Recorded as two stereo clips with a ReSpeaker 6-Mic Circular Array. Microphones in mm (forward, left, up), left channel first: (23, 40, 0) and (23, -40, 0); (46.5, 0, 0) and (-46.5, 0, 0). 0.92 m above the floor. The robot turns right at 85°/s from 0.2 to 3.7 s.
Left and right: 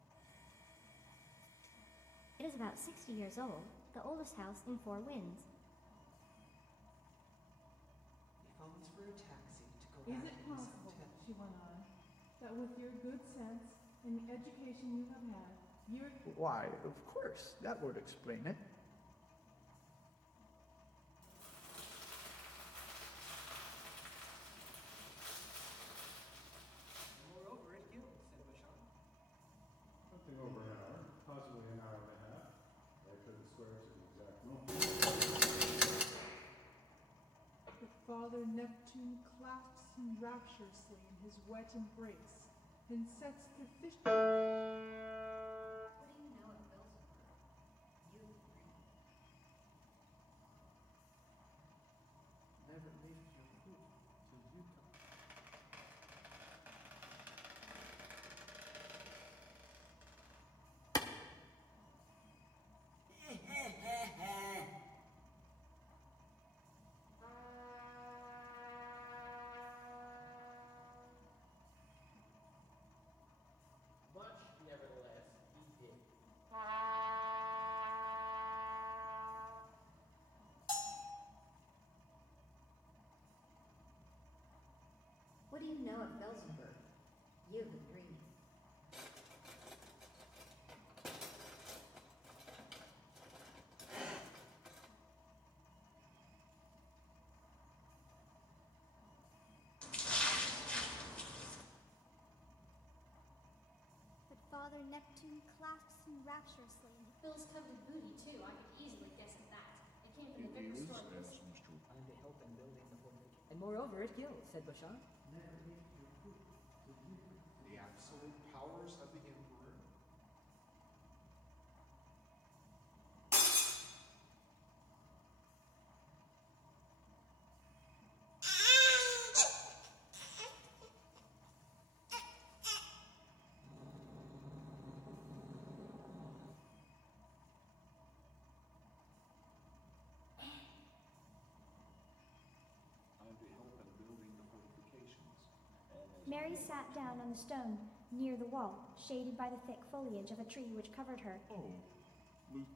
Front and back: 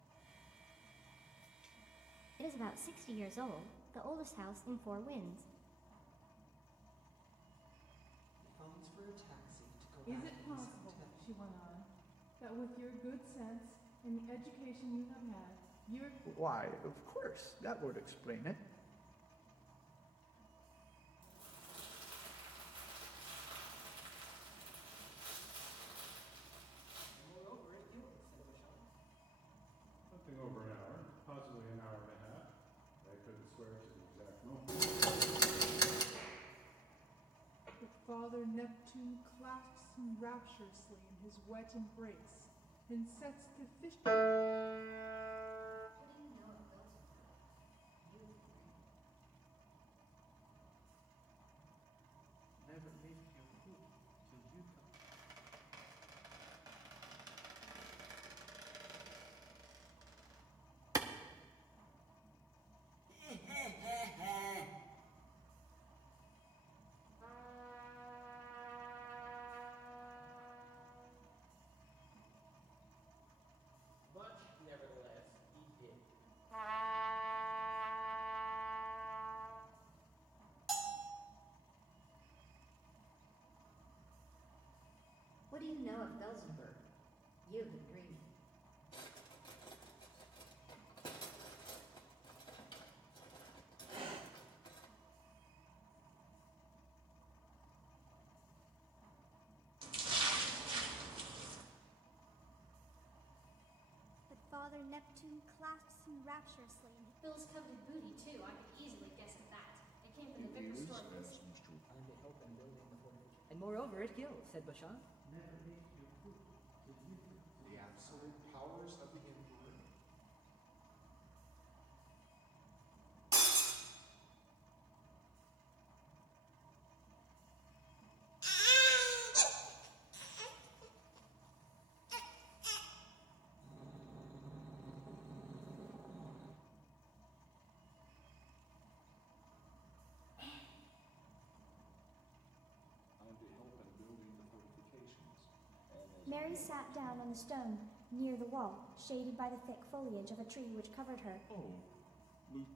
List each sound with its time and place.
2.4 s a woman speaking: 25° left, 0.6 m; by 5.5 s 135° left, 0.6 m
8.4 s a woman speaking: 170° left, 3.5 m
10.1 s a woman speaking: 70° left, 1.1 m
16.2 s a man speaking: 50° left, 0.6 m
21.2 s crumpling: 170° left, 4 m
27.2 s a man speaking: 5° right, 2 m
30.1 s a man speaking: 110° left, 6.5 m
34.7 s ticking: 20° right, 1.0 m
36.1 s a gunshot: 95° left, 4 m
37.8 s a woman speaking: 55° left, 0.7 m
44.0 s a piano: 15° right, 1.0 m
46.0 s a woman speaking: 160° right, 5 m
52.6 s a man speaking: 100° left, 4.5 m
54.9 s a squeak: 150° right, 1.1 m
61.0 s a clap: 130° left, 0.7 m
63.1 s laughter: 140° right, 1.5 m
67.2 s a trumpet: 120° left, 4 m
74.1 s a man speaking: 125° left, 3 m
76.5 s a trumpet: 90° right, 0.7 m
80.7 s a bell: 90° left, 1.3 m
85.5 s a woman speaking: 75° left, 2.5 m
88.9 s a drawer: 5° right, 1.3 m
93.9 s breathing: 165° right, 0.9 m
99.8 s a splash: 165° left, 1.4 m
104.3 s a woman speaking: 125° left, 0.6 m
107.2 s a woman speaking: 125° left, 4.5 m
110.4 s a man speaking: 40° right, 0.7 m
111.9 s a man speaking: 25° left, 1.6 m
113.5 s a man speaking: 75° left, 0.8 m
115.2 s a man speaking: 150° left, 5.5 m
117.6 s a man speaking: 175° right, 4 m
123.3 s breaking glass: 145° right, 3 m
128.4 s a baby crying: 40° right, 1.0 m
133.6 s breathing: 130° right, 0.6 m
140.4 s whispering: 120° left, 5.5 m
143.2 s a man speaking: 10° left, 1.6 m
146.3 s a woman speaking: 155° right, 0.6 m
151.5 s a man speaking: 25° right, 0.8 m